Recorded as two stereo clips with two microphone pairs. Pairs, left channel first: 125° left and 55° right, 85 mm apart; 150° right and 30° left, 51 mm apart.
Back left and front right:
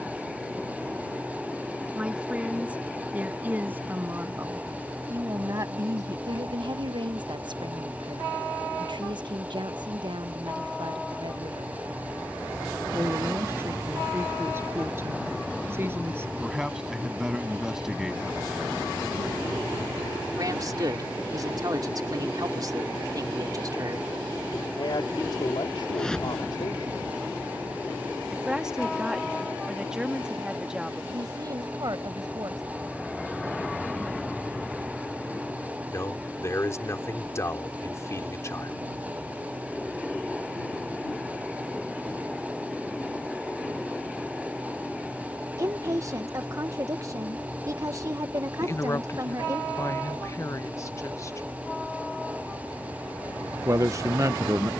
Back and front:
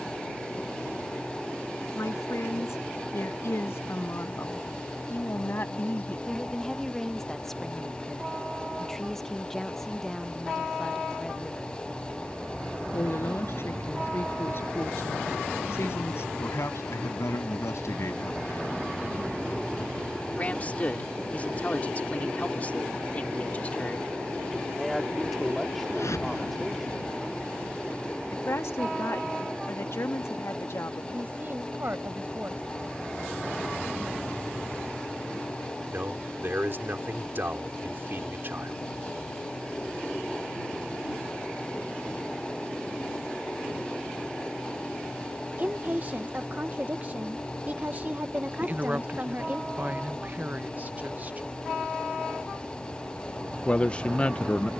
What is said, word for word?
My friends, there is a motto. You will not be here. In heavy rains that spring in April, when trees came jouncing down the metal flood of the Red River. There were no restrictions, secrets, curses, seasons. Perhaps I had better investigate elsewhere. Graham stood, his intelligence clinging helplessly to the thing he had just heard. May I please lecture on conversation? The grass still got you, but the Germans had had the job of concealing part of the forest. No, there is nothing dull in feeding a child. Impatient of contradiction, because she had been accustomed from her infancy by an imperious gesture. Whether she meant it or not,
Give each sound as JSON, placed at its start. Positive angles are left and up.
{"t": 1.9, "sound": "a woman speaking", "azimuth_deg": -130}
{"t": 6.3, "sound": "a woman speaking", "azimuth_deg": -70}
{"t": 12.9, "sound": "a woman speaking", "azimuth_deg": -115}
{"t": 16.4, "sound": "a man speaking", "azimuth_deg": -135}
{"t": 20.4, "sound": "a man speaking", "azimuth_deg": -90}
{"t": 24.5, "sound": "a man speaking", "azimuth_deg": 125}
{"t": 25.9, "sound": "a whoosh", "azimuth_deg": -150}
{"t": 28.3, "sound": "a woman speaking", "azimuth_deg": -135}
{"t": 31.1, "sound": "a woman speaking", "azimuth_deg": -15}
{"t": 35.9, "sound": "a man speaking", "azimuth_deg": 75}
{"t": 45.6, "sound": "a woman speaking", "azimuth_deg": -15}
{"t": 48.6, "sound": "a woman speaking", "azimuth_deg": 80}
{"t": 53.6, "sound": "a man speaking", "azimuth_deg": -90}